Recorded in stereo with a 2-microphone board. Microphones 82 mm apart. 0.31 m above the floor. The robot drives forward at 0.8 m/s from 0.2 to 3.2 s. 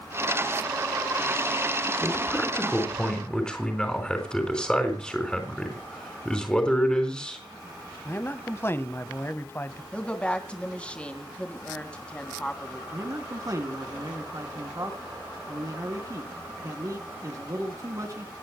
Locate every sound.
2.0 s a man speaking: 10° left (ahead or behind), 3 m
8.1 s a man speaking: 30° left (ahead or behind), 1.6 m
9.9 s a woman speaking: 10° left (ahead or behind), 3 m
12.9 s a man speaking: 40° right (ahead or behind), 3 m